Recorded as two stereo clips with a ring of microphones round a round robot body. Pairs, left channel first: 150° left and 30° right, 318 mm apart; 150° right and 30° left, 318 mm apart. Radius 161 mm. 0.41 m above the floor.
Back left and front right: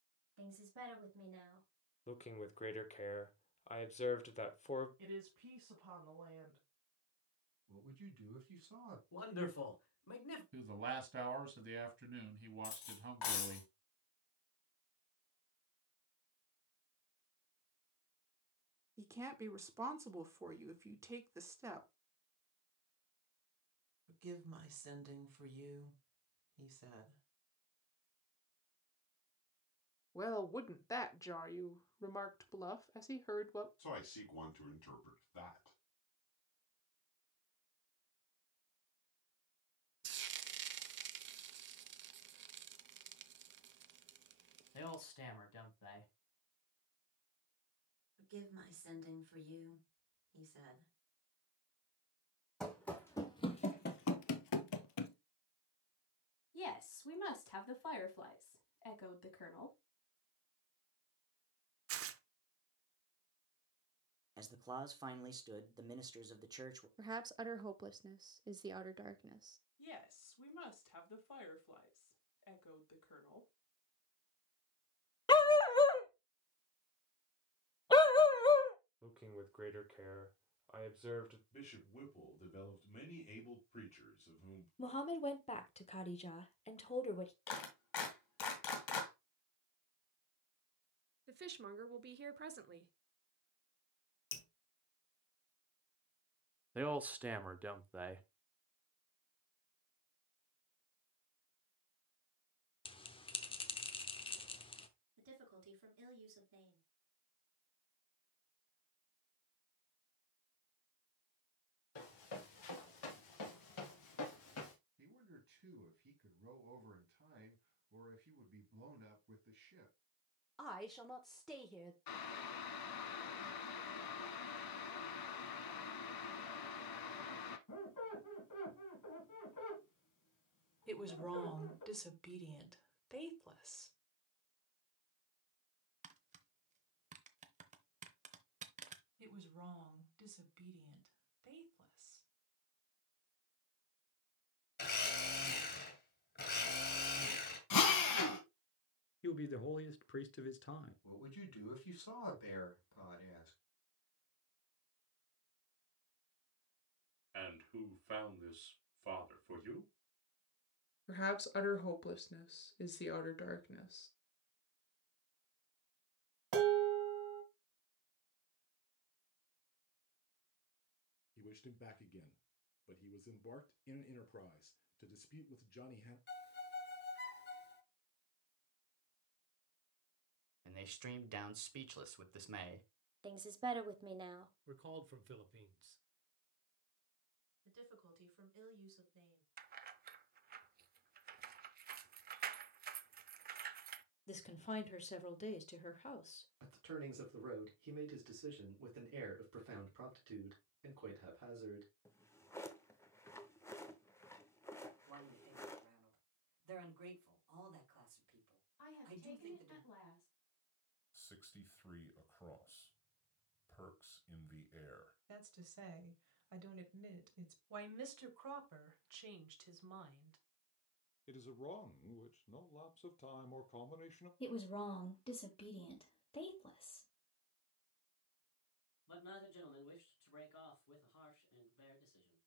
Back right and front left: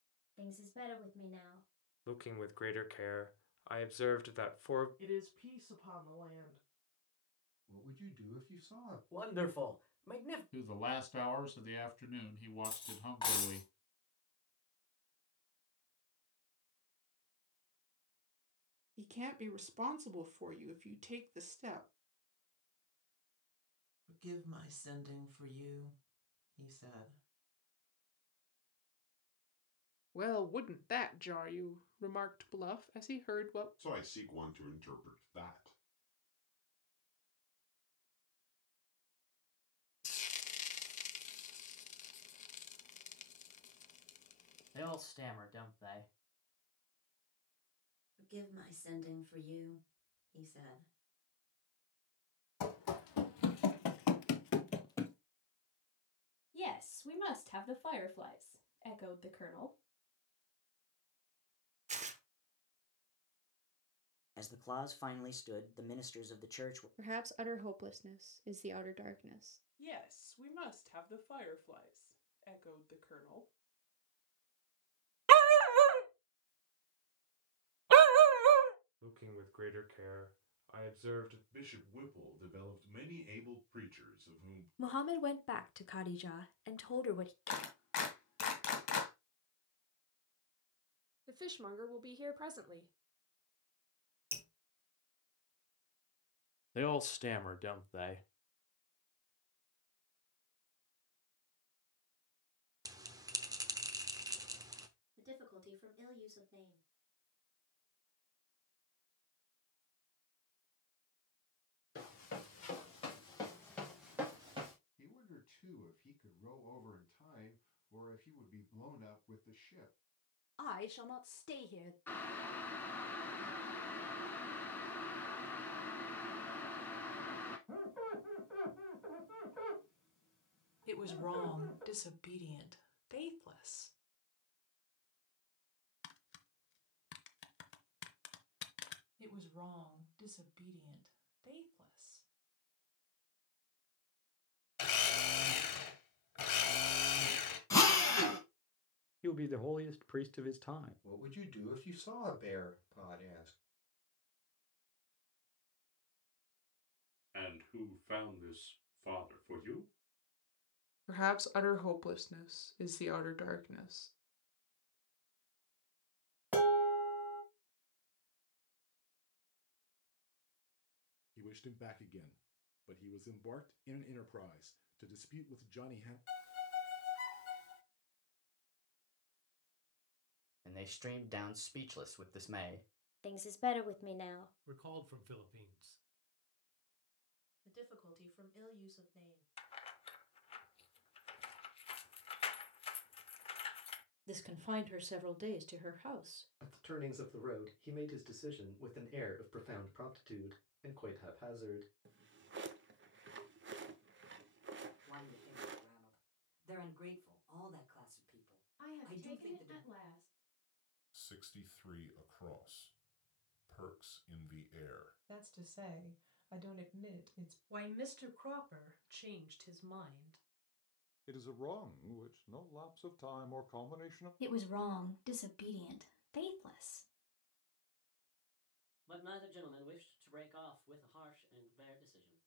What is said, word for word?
Things is better with me now. Looking with greater care, I observed that for... It is peace upon the land. What would you do if you saw it? Wonderful. Magnificent. Through the last hours of the afternoon, he watched it hungrily. He can't be responsible for you if you take the step. Forgive my sending for you, he said. Well, wouldn't that jar you, remarked Bluff as he heard what... So I seek one to interpret that. They all stammer, don't they? Forgive my sending for you, he said. Yes, we must have the fireflies, echoed the colonel. As the claws finally stood, the ministers of the church were... Perhaps utter hopelessness is the outer darkness. Yes, we must have the fireflies, echoed the colonel. Looking with greater care, I observed Bishop Whipple developed many able preachers of whom... Muhammad went back to Khadijah and told her what he... The fishmonger will be here presently. They all stammer, don't they? The difficulty from ill use of name. He wondered, too, if he could row over in time, or if he would be blown up with the ship. I shall not stay here. It was wrong, disobedient, faithless. It was wrong, disobedient, faithless. He will be the holiest priest of his time. What would you do if you saw a bear? Pod asked. And who found this father for you? Perhaps utter hopelessness is the outer darkness. He wished him back again, but he was embarked in an enterprise to dispute with Johnny Ham. And they streamed down speechless with dismay. Things is better with me now. Recalled from Philippines. The difficulty from ill use of name. This confined her several days to her house. At the turnings of the road, he made his decision with an air of profound promptitude, and quite haphazard. One thing, Ranald. They're ungrateful, all that class of people. I have I taken do think it at last. sixty-three across. Perks in the air. That's to say, I don't admit it's... Why Mister Cropper changed his mind. It is a wrong which no lapse of time or combination of... It was wrong, disobedient, faithless. But neither gentleman wished to break off with a harsh and bare decision.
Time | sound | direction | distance
0.4 | a woman speaking | 40° right | 5.5 m
2.1 | a man speaking | 155° right | 1.0 m
5.0 | a woman speaking | 35° right | 3 m
7.7 | a man speaking | 45° right | 4 m
9.1 | a man speaking | 130° left | 2.5 m
10.5 | a man speaking | 80° right | 2.5 m
12.6 | cutlery clinking | 135° left | 1.9 m
19.0 | a woman speaking | 35° left | 1.2 m
24.1 | a woman speaking | 15° right | 3 m
30.1 | a woman speaking | 145° right | 0.8 m
33.8 | a man speaking | 140° left | 3.5 m
40.0 | frying | 85° right | 0.7 m
44.7 | a man speaking | 130° left | 3 m
48.2 | a woman speaking | 35° right | 5.5 m
52.6 | running footsteps | 120° right | 1.6 m
56.5 | a woman speaking | 140° left | 2.5 m
61.9 | tearing paper | 25° right | 0.7 m
64.4 | a man speaking | 85° right | 1.2 m
67.0 | a woman speaking | 25° left | 0.7 m
69.8 | a woman speaking | 150° left | 2.5 m
75.3 | a dog barking | 70° left | 0.5 m
79.0 | a man speaking | 55° left | 1.1 m
81.5 | a man speaking | 85° left | 2.5 m
84.8 | a woman speaking | 155° right | 1.1 m
87.5 | a clap | 160° left | 3 m
91.3 | a woman speaking | 35° right | 1.0 m
94.3 | dripping | 110° left | 1.5 m
96.8 | a man speaking | 110° right | 0.8 m
102.8 | a bell | 95° left | 0.8 m
105.2 | a woman speaking | 50° right | 5.5 m
112.0 | running footsteps | 150° left | 5 m
115.0 | a man speaking | 75° right | 3 m
120.6 | a woman speaking | 120° right | 1.2 m
122.1 | boiling | 125° left | 0.9 m
127.7 | a squeak | 120° left | 3.5 m
130.9 | a woman speaking | 120° right | 1.7 m
136.0 | tapping | 95° right | 0.8 m
139.2 | a woman speaking | 45° right | 3 m
144.8 | a blender | 155° right | 1.7 m
147.7 | a drill | 130° left | 3 m
149.2 | a man speaking | 125° left | 0.9 m
151.0 | a man speaking | 140° left | 4.5 m
157.3 | a man speaking | 35° right | 5.5 m
161.1 | a woman speaking | 160° right | 1.3 m
166.5 | dishes clattering | 55° right | 2 m
171.4 | a man speaking | 175° right | 1.0 m
176.3 | a violin | 170° right | 0.9 m
180.7 | a man speaking | 45° right | 1.5 m
183.2 | a woman speaking | 95° right | 0.9 m
184.7 | a man speaking | 10° left | 1.2 m
187.7 | a woman speaking | 60° right | 4 m
189.6 | keys jangling | 85° right | 0.6 m
194.3 | a woman speaking | 90° left | 1.1 m
196.6 | a man speaking | 60° right | 4 m
202.1 | a drawer | 70° left | 0.6 m
205.1 | a man speaking | 50° right | 4.5 m
208.8 | a woman speaking | 155° left | 3 m
211.1 | a man speaking | 125° right | 1.7 m
215.3 | a woman speaking | 45° right | 2.5 m
217.7 | a woman speaking | 25° right | 2.0 m
221.3 | a man speaking | 155° left | 0.8 m
224.4 | a woman speaking | 140° right | 1.3 m
229.1 | a man speaking | 115° left | 4 m